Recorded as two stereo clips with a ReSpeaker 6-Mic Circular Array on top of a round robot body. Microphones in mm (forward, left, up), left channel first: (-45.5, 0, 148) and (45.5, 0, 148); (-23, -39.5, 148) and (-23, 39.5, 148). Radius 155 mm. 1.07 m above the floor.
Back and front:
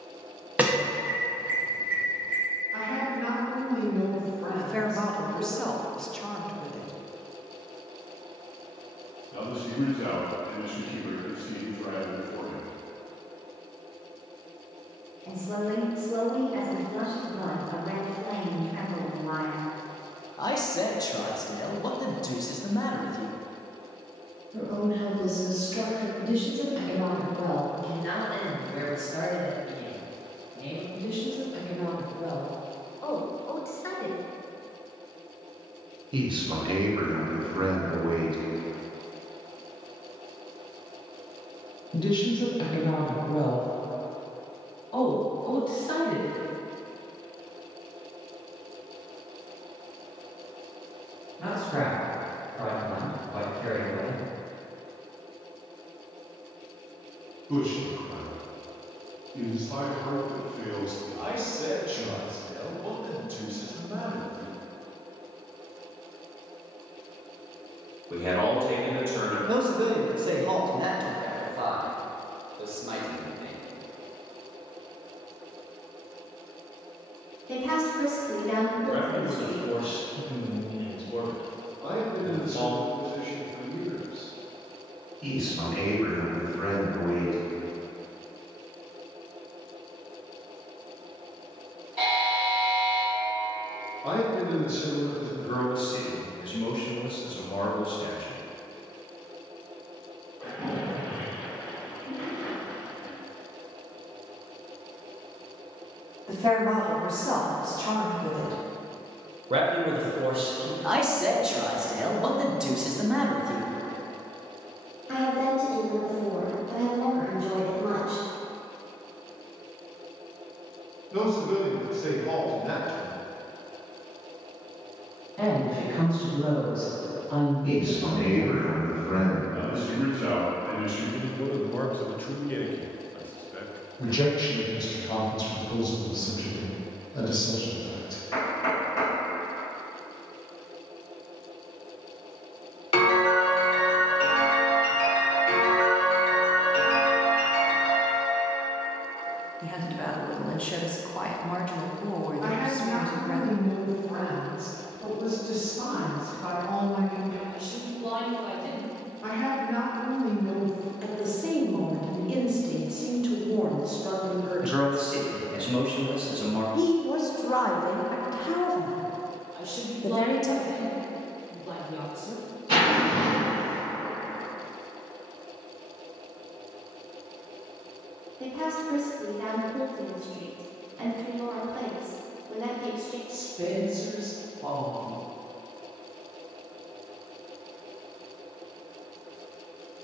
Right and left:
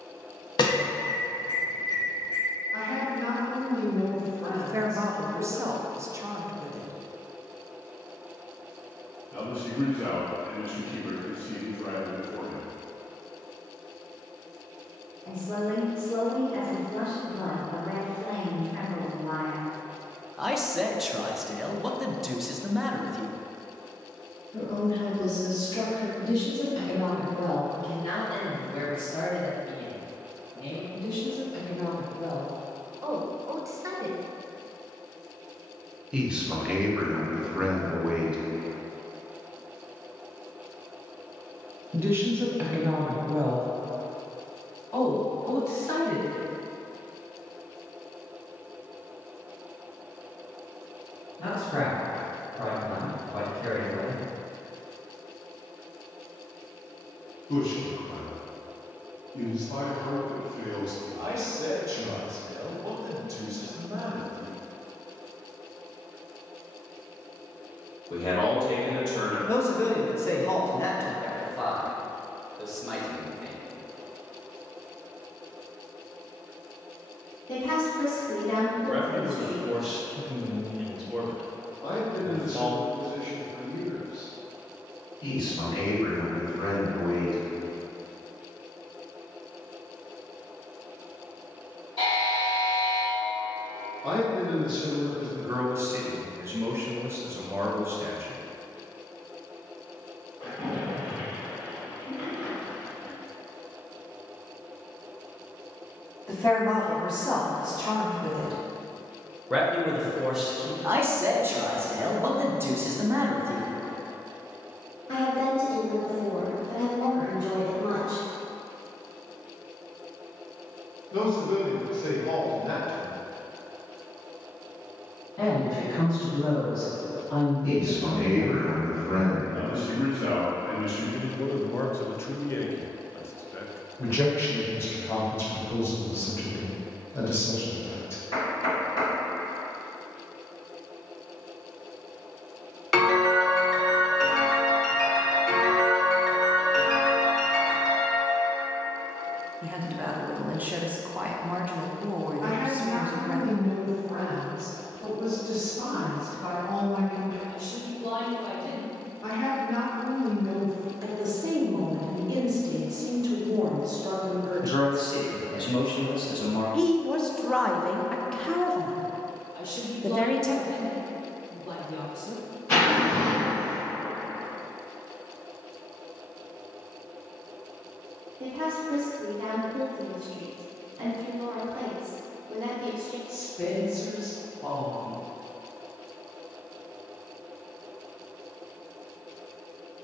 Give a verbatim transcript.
I had not only known But the fair friends, Mountain but herself was charmed with it. Now the steamer is out, and Mister Keeler can see the driver before him. And slowly, slowly as if flushed blood, a red flame trembled in Wyatt. I say, Trysdale, what the deuce is the matter with you? Her own helplessness struck her conditions of economic wealth. We can now end where we started at the beginning. Name? Conditions of economic wealth. Oh, oh, decided. He swung Abraham and the friend away to wait. Conditions of economic wealth. Oh, oh, decided. Not scrap, cried Hunt, quite carried away. Bushy cried. In his high heart that fails him. I said, Trysdale, what the deuce is the matter with you? We had all taken a turn of... No civilian could say halt in that direct defy. The smiting thing. They passed briskly down Portland Gravity was Street. The force keeping the moon in its orbit. I've been in a fall... similar position for years. He swung Abraham and the friend away to wait. I've been in a similar position. The girl was sitting as motionless as a marble statue. The fair model herself was charmed with it. Gravity were the force keeping... I say, Trysdale, what the deuce is the matter with you? I have been to England before, but have never enjoyed it much. No civilian could say halt in that turn. And if it comes to blows, I'm... He swung Abraham and the friend. Now the steamer is out, and Mister We're going to go to the marks of a true Yankee, I suspect. Rejection of Mister Tompkins' proposal was such a thing, and a sudden fact. He hunted about a little and showed us a quiet marginal pool where there I were smears of red. I had not only no friends, but was despised by all my companions. I should be blind if I didn't. I had not only no... At the same moment, an instinct seemed to warn the struggling urge. The girl was sitting as motionless as a marble. He was driving a caravan. I should be the blind very if I didn't, replied the officer. They passed briskly down Pulfield Street and through Laura Place, without the exchange. Spencer's Farm.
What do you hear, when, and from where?
0.6 s an alarm: 75° right, 0.7 m
2.7 s a woman speaking: 80° right, 1.4 m
4.6 s a woman speaking: 100° left, 0.6 m
9.3 s a man speaking: 160° right, 0.9 m
15.2 s a woman speaking: 45° right, 1.8 m
20.4 s a man speaking: 175° left, 0.5 m
24.5 s a woman speaking: 50° right, 1.4 m
26.2 s a woman speaking: 70° right, 1.6 m
27.7 s a man speaking: 95° right, 1.8 m
30.9 s a woman speaking: 70° right, 1.9 m
33.0 s a woman speaking: 125° left, 0.6 m
36.1 s a man speaking: 15° left, 0.6 m
41.9 s a woman speaking: 150° left, 0.8 m
44.9 s a woman speaking: 145° right, 1.0 m
51.4 s a man speaking: 95° right, 1.2 m
57.5 s a man speaking: 75° right, 1.5 m
61.1 s a man speaking: 60° left, 1.0 m
68.1 s a man speaking: 65° right, 1.3 m
69.5 s a man speaking: 35° right, 0.5 m
71.2 s a man speaking: straight ahead, 0.7 m
77.5 s a woman speaking: 80° right, 1.5 m
78.9 s a man speaking: 175° left, 0.8 m
81.8 s a man speaking: 55° right, 2.0 m
85.2 s a man speaking: 90° right, 1.7 m
92.0 s a buzzer: 80° right, 1.8 m
94.0 s a man speaking: 70° right, 1.5 m
95.4 s a man speaking: 150° left, 0.5 m
100.4 s a splash: 90° right, 1.3 m
106.3 s a woman speaking: 50° right, 1.5 m
109.5 s a man speaking: 5° left, 0.6 m
110.8 s a man speaking: 75° left, 0.7 m
115.1 s a woman speaking: 85° right, 1.3 m
121.1 s a man speaking: 90° right, 1.2 m
125.4 s a woman speaking: 95° right, 1.9 m
127.6 s a man speaking: 90° right, 1.6 m
129.5 s a man speaking: 75° right, 1.4 m
131.1 s a man speaking: 120° right, 0.5 m
134.0 s a man speaking: 145° right, 1.0 m
138.3 s knocking: 120° right, 1.1 m
142.9 s a piano: straight behind, 0.7 m
149.6 s a woman speaking: 120° left, 0.6 m
152.4 s a woman speaking: 60° right, 1.8 m
157.5 s a woman speaking: 80° right, 2.0 m
159.2 s a woman speaking: 115° right, 1.2 m
161.0 s a woman speaking: 80° left, 0.7 m
164.6 s a man speaking: 80° right, 0.7 m
166.7 s a woman speaking: 165° right, 0.5 m
169.5 s a woman speaking: 65° right, 1.7 m
172.7 s a zipper: 30° right, 1.4 m
178.4 s a woman speaking: 75° left, 0.5 m
183.3 s a woman speaking: 35° right, 0.9 m